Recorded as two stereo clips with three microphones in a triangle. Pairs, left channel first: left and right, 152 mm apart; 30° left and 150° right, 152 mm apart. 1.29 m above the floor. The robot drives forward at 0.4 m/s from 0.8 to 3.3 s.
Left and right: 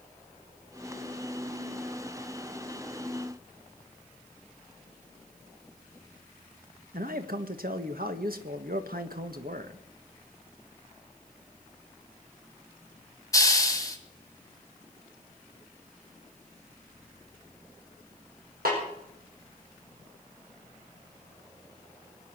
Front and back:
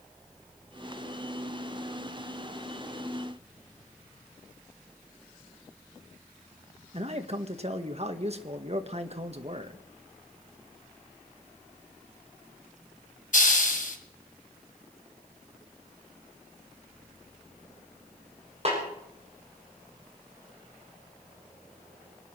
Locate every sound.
6.9 s a man speaking: 105° right, 1.5 m
13.3 s a hiss: 25° left, 1.8 m
18.6 s a snare drum: 105° right, 6.5 m